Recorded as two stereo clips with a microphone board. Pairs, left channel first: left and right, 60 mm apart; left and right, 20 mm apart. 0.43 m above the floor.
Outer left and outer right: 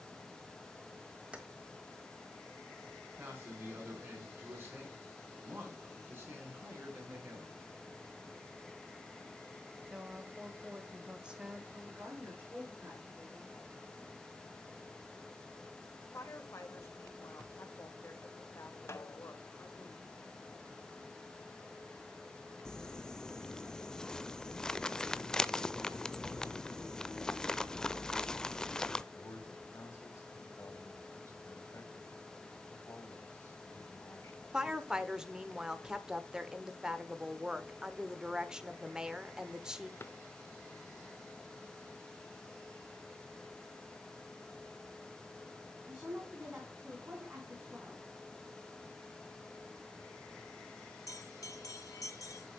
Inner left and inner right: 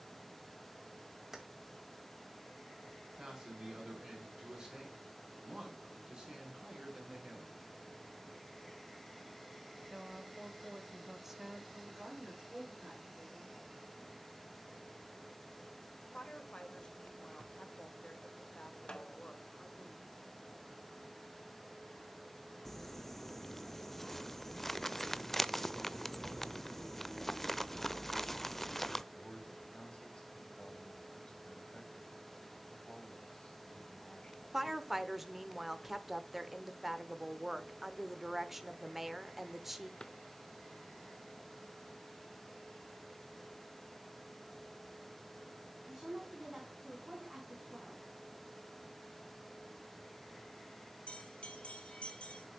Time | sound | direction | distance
1.3 | keys jangling | 20° right (ahead or behind) | 1.7 m
3.2 | a man speaking | 30° right (ahead or behind) | 6 m
9.9 | a woman speaking | 15° right (ahead or behind) | 1.7 m
11.7 | a woman speaking | 40° right (ahead or behind) | 6.5 m
16.1 | a woman speaking | 55° left (ahead or behind) | 2 m
18.9 | a snare drum | 50° left (ahead or behind) | 1.1 m
22.6 | crumpling | 10° left (ahead or behind) | 0.5 m
29.1 | a man speaking | 50° left (ahead or behind) | 3 m
34.5 | a woman speaking | 10° right (ahead or behind) | 1.0 m
40.0 | a drawer | 45° left (ahead or behind) | 0.7 m
45.9 | a woman speaking | 20° right (ahead or behind) | 3.5 m
51.1 | a bell | 70° left (ahead or behind) | 2.5 m